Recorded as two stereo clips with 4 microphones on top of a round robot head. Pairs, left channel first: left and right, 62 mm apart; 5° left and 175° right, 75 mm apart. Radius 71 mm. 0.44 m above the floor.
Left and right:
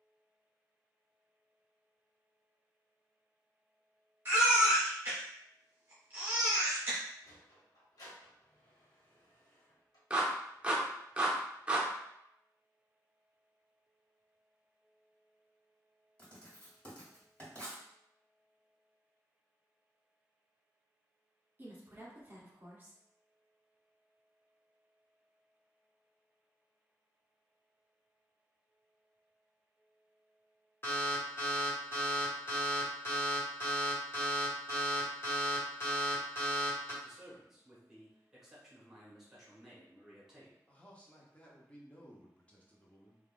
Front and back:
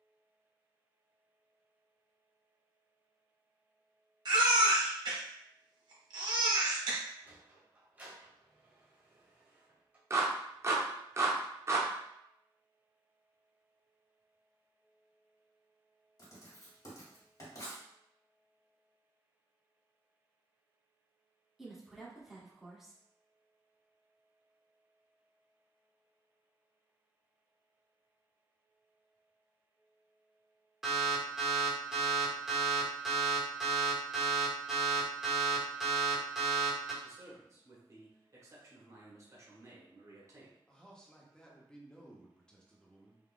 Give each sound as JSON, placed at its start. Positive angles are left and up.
{"t": 4.2, "sound": "a baby crying", "azimuth_deg": -155, "distance_m": 1.3}
{"t": 7.2, "sound": "a sliding door", "azimuth_deg": 115, "distance_m": 1.4}
{"t": 10.1, "sound": "a clap", "azimuth_deg": -150, "distance_m": 0.8}
{"t": 16.2, "sound": "writing", "azimuth_deg": 30, "distance_m": 1.9}
{"t": 21.6, "sound": "a woman speaking", "azimuth_deg": -90, "distance_m": 1.1}
{"t": 30.8, "sound": "an alarm", "azimuth_deg": 105, "distance_m": 1.6}
{"t": 37.0, "sound": "a man speaking", "azimuth_deg": -170, "distance_m": 1.4}
{"t": 40.7, "sound": "a man speaking", "azimuth_deg": 65, "distance_m": 0.9}